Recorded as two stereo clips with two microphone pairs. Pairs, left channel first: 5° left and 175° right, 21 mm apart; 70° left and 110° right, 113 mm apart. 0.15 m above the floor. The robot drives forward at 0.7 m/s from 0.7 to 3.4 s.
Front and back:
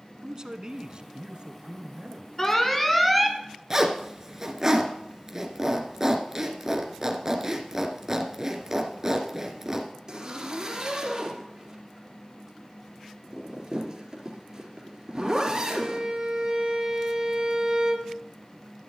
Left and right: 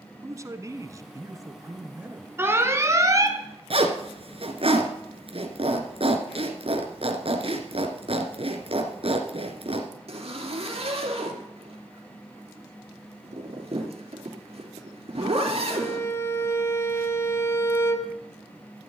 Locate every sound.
0.2 s a man speaking: 145° right, 1.3 m; by 2.3 s 165° right, 2 m
2.4 s an alarm: 55° right, 1.5 m; by 3.4 s 100° right, 1.4 m
3.7 s a zipper: 110° right, 1.7 m
10.1 s a zipper: 120° right, 3.5 m
15.7 s a violin: 135° left, 1.3 m